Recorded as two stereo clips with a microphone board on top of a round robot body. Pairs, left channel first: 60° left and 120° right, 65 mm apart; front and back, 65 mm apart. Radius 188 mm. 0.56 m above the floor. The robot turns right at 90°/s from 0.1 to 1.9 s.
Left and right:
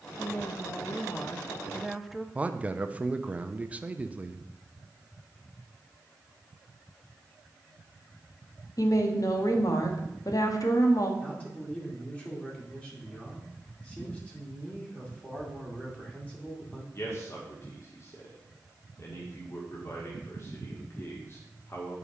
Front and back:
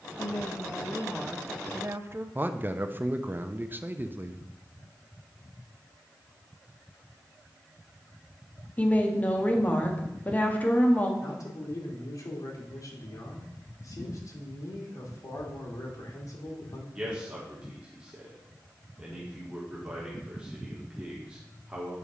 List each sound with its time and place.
0.2 s a woman speaking: 5° right, 0.8 m; by 2.2 s 150° left, 0.8 m
2.4 s a man speaking: 165° right, 0.8 m
8.8 s a woman speaking: 60° left, 1.3 m
11.2 s a man speaking: 10° right, 2 m
16.9 s a man speaking: 105° left, 1.7 m